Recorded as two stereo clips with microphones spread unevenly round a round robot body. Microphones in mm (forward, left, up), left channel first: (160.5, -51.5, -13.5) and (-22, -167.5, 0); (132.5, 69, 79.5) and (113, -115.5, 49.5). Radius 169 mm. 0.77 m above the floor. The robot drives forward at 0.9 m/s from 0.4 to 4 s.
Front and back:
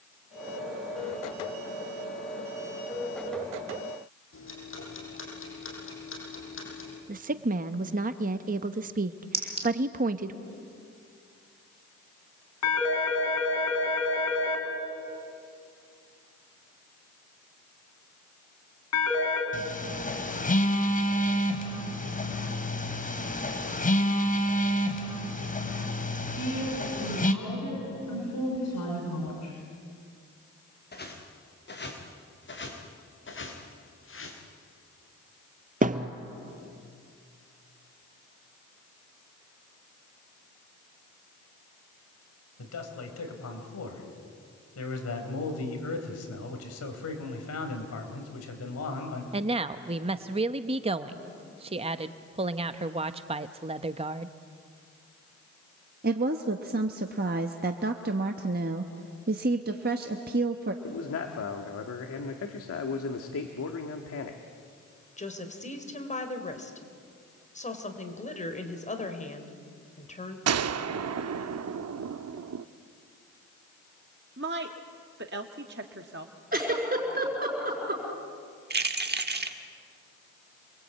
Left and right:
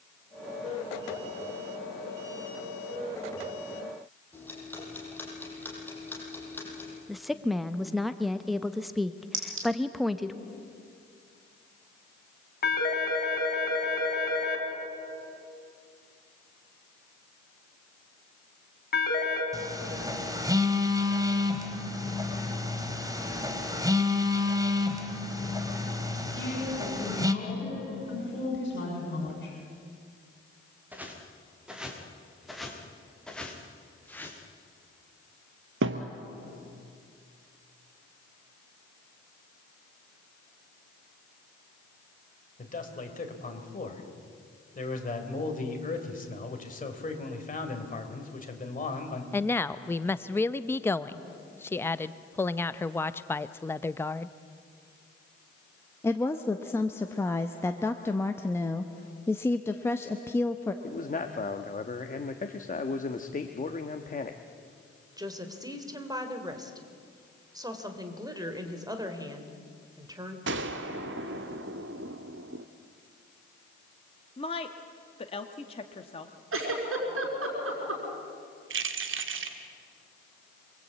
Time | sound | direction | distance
4.3 | ticking | 5° left | 7 m
7.1 | a woman speaking | 170° right | 0.7 m
9.3 | a clink | 85° right | 7 m
12.6 | a phone ringing | 50° left | 3.5 m
19.5 | a phone buzzing | 25° right | 3 m
26.3 | a woman speaking | 55° left | 7 m
30.9 | footsteps | 15° right | 6 m
35.8 | a thud | 105° right | 1.1 m
42.6 | a man speaking | 35° left | 4 m
49.3 | a woman speaking | 170° left | 0.5 m
56.0 | a woman speaking | 170° left | 0.5 m
60.8 | a man speaking | 35° left | 1.5 m
65.2 | a woman speaking | 25° right | 3 m
70.5 | a gunshot | 140° right | 0.8 m
74.4 | a woman speaking | 155° left | 1.1 m
76.5 | a giggle | 95° right | 5.5 m
78.7 | keys jangling | 100° right | 1.5 m